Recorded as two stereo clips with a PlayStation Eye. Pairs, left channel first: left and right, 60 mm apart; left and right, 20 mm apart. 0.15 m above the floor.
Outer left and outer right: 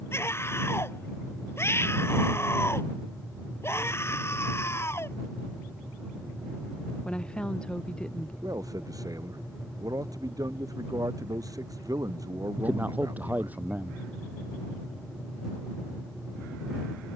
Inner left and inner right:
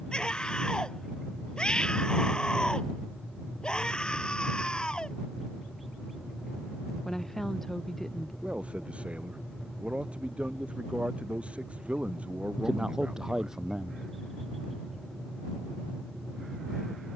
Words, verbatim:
When I found Toby didn't... Well, said the sailor, what ought to be done with regard to those six villains who are roaming about? We could not hope to hide from them.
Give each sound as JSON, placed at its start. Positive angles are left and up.
{"t": 0.1, "sound": "a scream", "side_deg": 45}
{"t": 7.0, "sound": "a woman speaking", "side_deg": 15}
{"t": 8.4, "sound": "a man speaking", "side_deg": -80}
{"t": 12.6, "sound": "a man speaking", "side_deg": -25}